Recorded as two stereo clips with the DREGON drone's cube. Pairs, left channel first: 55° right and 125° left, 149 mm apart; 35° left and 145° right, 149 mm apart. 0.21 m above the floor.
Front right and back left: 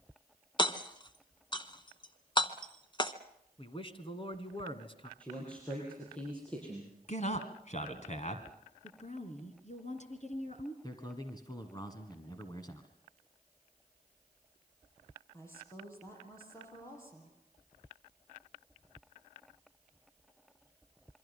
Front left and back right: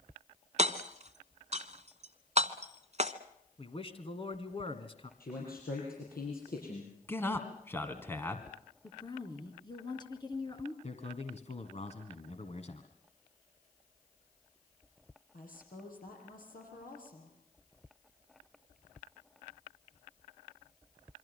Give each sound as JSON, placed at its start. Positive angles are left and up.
{"t": 0.6, "sound": "hammering", "azimuth_deg": -110, "distance_m": 1.0}
{"t": 3.6, "sound": "a man speaking", "azimuth_deg": -10, "distance_m": 1.9}
{"t": 5.2, "sound": "a man speaking", "azimuth_deg": 25, "distance_m": 5.5}
{"t": 7.1, "sound": "a man speaking", "azimuth_deg": -40, "distance_m": 2.0}
{"t": 8.8, "sound": "a woman speaking", "azimuth_deg": -25, "distance_m": 3.0}
{"t": 10.8, "sound": "a man speaking", "azimuth_deg": 0, "distance_m": 1.8}
{"t": 15.3, "sound": "a woman speaking", "azimuth_deg": 15, "distance_m": 7.5}